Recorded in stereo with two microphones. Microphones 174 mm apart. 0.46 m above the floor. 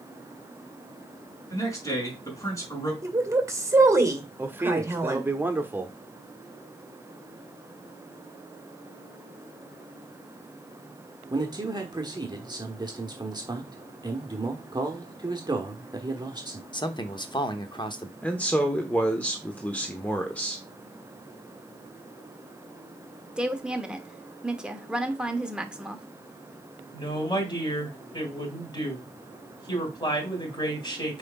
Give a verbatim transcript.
The next day, the prince arose. It would look silly, oh, Phoenix, cried Helen. That would be wonderful. When the two had proceeded some distance from the spot, M. Dumont called to his dog that he had lost some. Something was falling across the... And so it was with Lucy Morris. Stay with me a minute. Mitya, run and find his Maximoff. No, my dear, it wouldn't do. He replied with a grave shake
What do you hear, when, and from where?
1.5 s a man speaking: 20° left (ahead or behind), 4 m
3.0 s a woman speaking: 15° right (ahead or behind), 1.8 m
4.4 s a man speaking: 10° right (ahead or behind), 0.9 m
11.3 s a man speaking: 25° right (ahead or behind), 1.0 m
16.7 s a man speaking: 25° left (ahead or behind), 0.8 m
18.2 s a man speaking: 10° left (ahead or behind), 0.9 m
23.4 s a woman speaking: 5° right (ahead or behind), 1.0 m
26.9 s a woman speaking: 25° left (ahead or behind), 2 m